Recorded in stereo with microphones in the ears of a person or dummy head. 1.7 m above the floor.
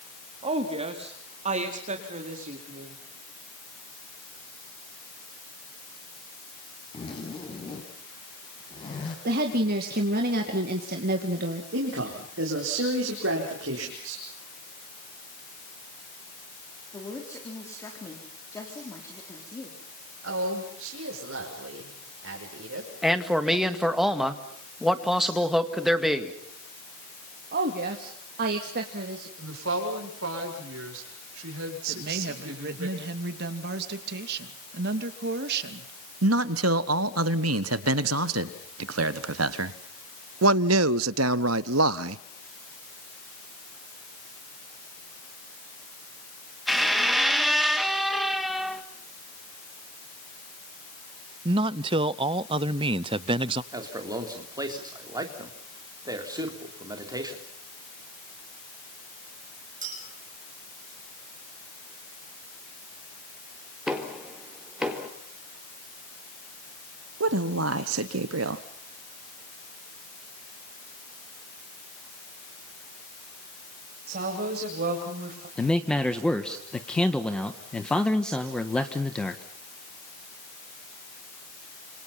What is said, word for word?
Oh, yes, I expect her this evening. The head bee nurse came running up in an instant and opened the door. Income is a series of gratifications. The words certainly struck me just as much as it does you. Oh, she is lovely, added Edith. And for me and for Alma, what possible hope could there be? Oh, yes, I expect her this... In the following five years, she had... It may have been written at Henry Dunbar's dictation and under coercion. Not until all other means have been exhausted, declared the professor. One knows a downright lie. Not until all other means have been exhausted. As for lonesome places, I like them. They are suitable for meditation. What a lie, said Gabriel. Salvos of welcome. To make matters worse, the candle went out, and father and son were left in the dark.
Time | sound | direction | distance
0.4 | a woman speaking | 35° right (ahead or behind) | 4 m
6.9 | a zipper | 30° left (ahead or behind) | 5 m
9.2 | a woman speaking | 55° right (ahead or behind) | 2.5 m
11.7 | a man speaking | 70° right (ahead or behind) | 4.5 m
16.9 | a woman speaking | 15° left (ahead or behind) | 4 m
20.2 | a woman speaking | 80° right | 6.5 m
23.0 | a man speaking | centre (ahead or behind) | 1.9 m
27.5 | a woman speaking | 55° right (ahead or behind) | 2 m
29.4 | a woman speaking | 85° right | 7 m
31.9 | a woman speaking | 60° right (ahead or behind) | 2.5 m
36.2 | a man speaking | 85° right | 1.3 m
40.4 | a man speaking | 80° right | 0.6 m
46.7 | a squeak | centre (ahead or behind) | 1.6 m
51.5 | a man speaking | 30° right (ahead or behind) | 0.6 m
53.7 | a man speaking | 20° right (ahead or behind) | 3.5 m
59.8 | a clink | 40° right (ahead or behind) | 7 m
63.9 | knocking | 5° right (ahead or behind) | 4 m
67.2 | a woman speaking | 80° right | 1.1 m
74.1 | a woman speaking | 50° right (ahead or behind) | 7.5 m
75.6 | a man speaking | 5° left (ahead or behind) | 1.5 m